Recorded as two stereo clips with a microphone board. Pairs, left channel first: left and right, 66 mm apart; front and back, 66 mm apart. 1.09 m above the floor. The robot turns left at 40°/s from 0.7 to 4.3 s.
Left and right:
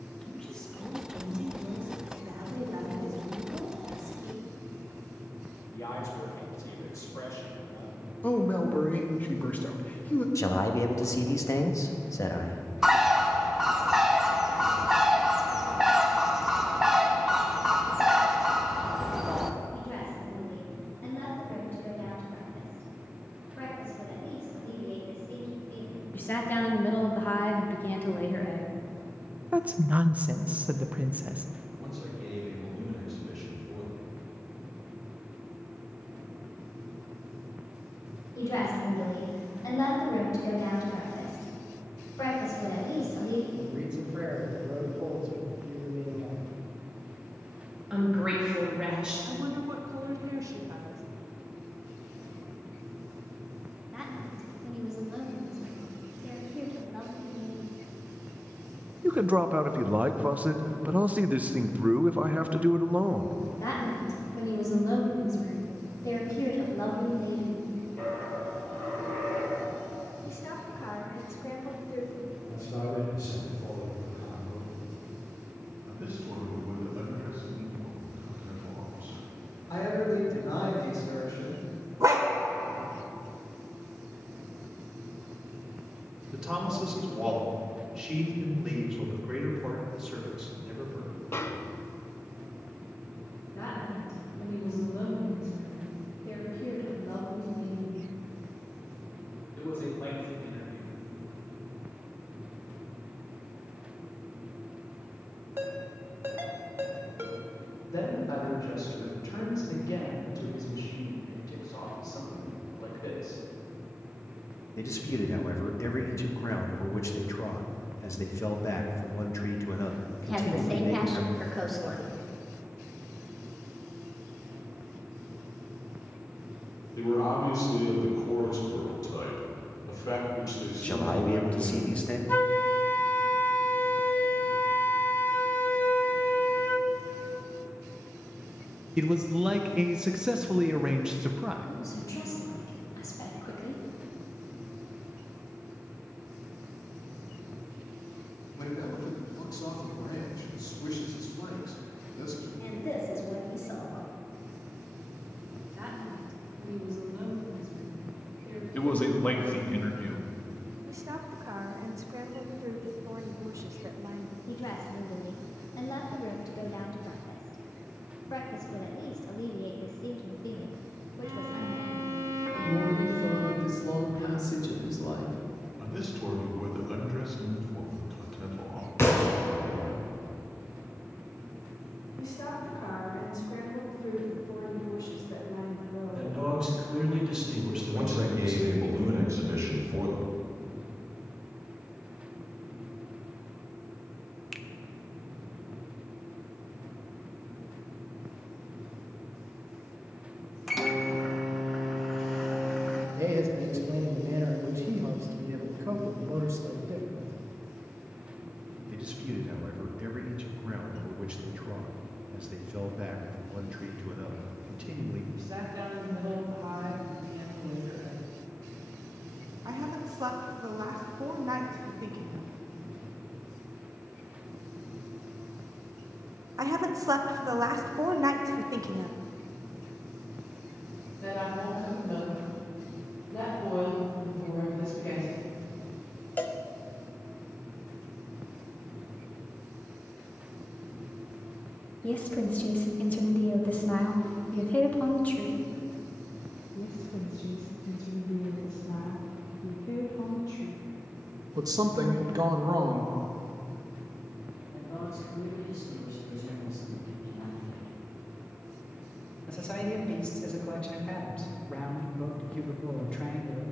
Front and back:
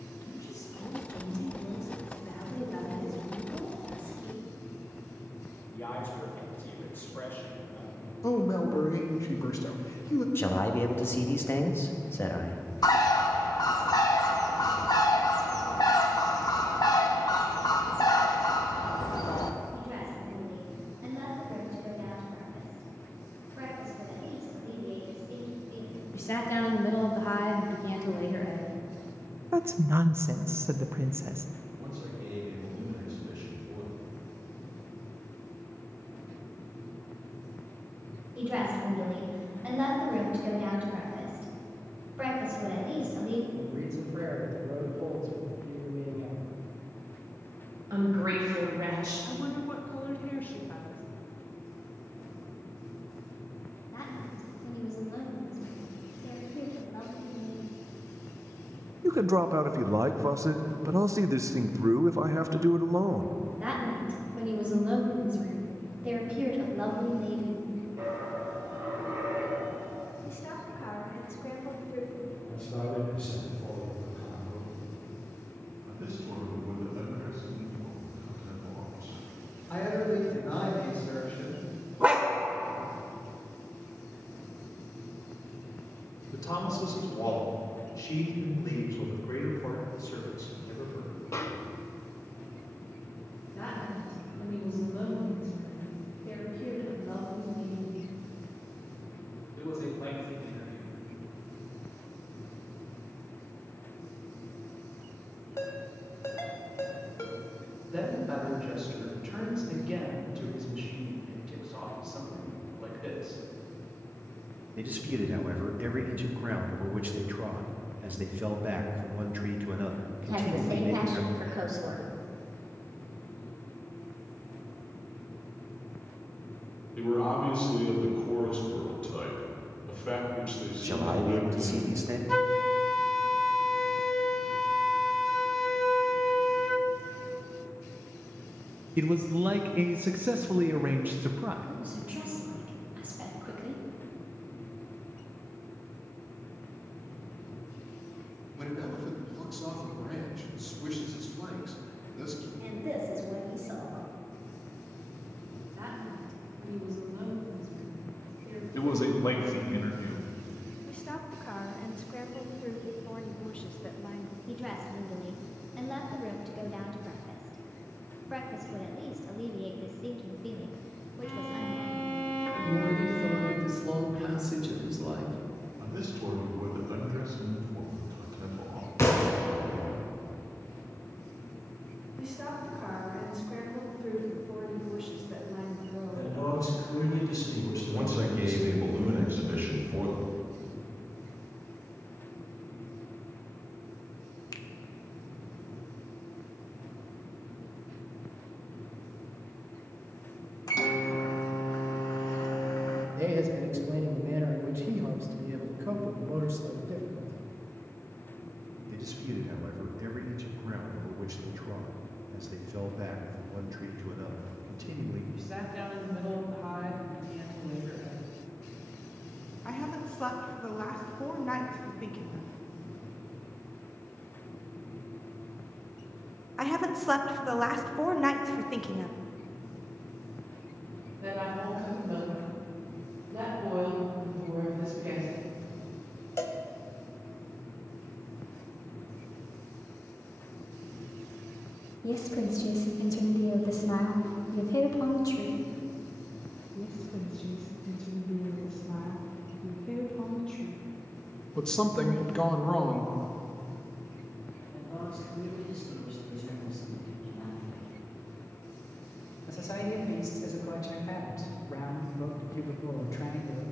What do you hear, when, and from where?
0.2 s a woman speaking: 10° left, 2.5 m; by 4.5 s 135° right, 2.5 m
5.7 s a man speaking: 50° left, 1.9 m
8.2 s a man speaking: 25° left, 1.3 m
10.3 s a man speaking: 50° left, 1.1 m
12.8 s a bird: 5° right, 0.8 m
19.7 s a woman speaking: 145° left, 2.5 m
26.1 s a woman speaking: 35° left, 1.3 m
29.5 s a woman speaking: 150° right, 0.5 m
31.8 s a man speaking: straight behind, 2.5 m
38.4 s a woman speaking: 115° left, 4.5 m
43.5 s a man speaking: 165° right, 3 m
47.9 s a woman speaking: 165° right, 1.5 m
49.2 s a woman speaking: 60° right, 1.4 m
53.9 s a woman speaking: 10° right, 2.5 m
59.0 s a man speaking: 155° right, 0.6 m
63.6 s a woman speaking: 115° left, 3 m
68.0 s a dropped coin: 150° left, 4 m
70.2 s a woman speaking: 45° left, 1.9 m
72.5 s a man speaking: 70° left, 2.5 m
75.8 s a man speaking: 145° right, 2 m
79.7 s a man speaking: 60° left, 3 m
82.0 s a dog barking: 115° right, 1.4 m
86.3 s a man speaking: 10° right, 2.5 m
91.3 s a snare drum: 40° left, 0.6 m
93.5 s a woman speaking: 50° left, 2.5 m
99.5 s a man speaking: 30° left, 4 m
105.6 s a ringtone: 40° right, 1.7 m
107.9 s a woman speaking: 100° left, 4 m
114.8 s a man speaking: 120° left, 1.2 m
120.2 s a woman speaking: straight behind, 1.8 m
127.0 s a man speaking: 70° left, 3 m
130.8 s a man speaking: 155° left, 1.4 m
132.3 s a flute: 80° left, 0.7 m
139.0 s a man speaking: 155° right, 0.5 m
141.7 s a woman speaking: 115° left, 2.0 m
148.6 s a man speaking: 90° left, 2.5 m
152.6 s a woman speaking: 135° left, 2.0 m
155.8 s a woman speaking: 160° right, 3.5 m
158.7 s a man speaking: 25° left, 1.4 m
160.9 s a woman speaking: 70° right, 1.0 m
164.5 s a woman speaking: 90° left, 0.9 m
171.2 s a violin: 65° right, 1.3 m
172.6 s a woman speaking: 100° left, 2.5 m
175.8 s a man speaking: straight behind, 2.5 m
179.0 s a thud: 40° left, 3.5 m
182.2 s a woman speaking: 100° left, 4 m
186.2 s a man speaking: 10° right, 4.5 m
187.9 s a man speaking: 130° right, 2.5 m
194.5 s a finger snap: straight ahead, 0.6 m
200.7 s a microwave: 5° right, 1.1 m
203.2 s a man speaking: 135° right, 1.3 m
208.9 s a man speaking: 160° right, 1.2 m
215.3 s a woman speaking: 110° right, 1.7 m
219.7 s a woman speaking: 75° right, 1.1 m
226.6 s a woman speaking: 90° right, 0.8 m
231.2 s a woman speaking: 150° left, 4.5 m
236.4 s a cowbell: 30° left, 0.6 m
242.0 s a woman speaking: 25° left, 1.5 m
246.8 s a woman speaking: 75° left, 1.2 m
251.6 s a woman speaking: 80° right, 1.2 m
254.7 s a man speaking: 70° left, 3.5 m
259.5 s a man speaking: 15° left, 2.5 m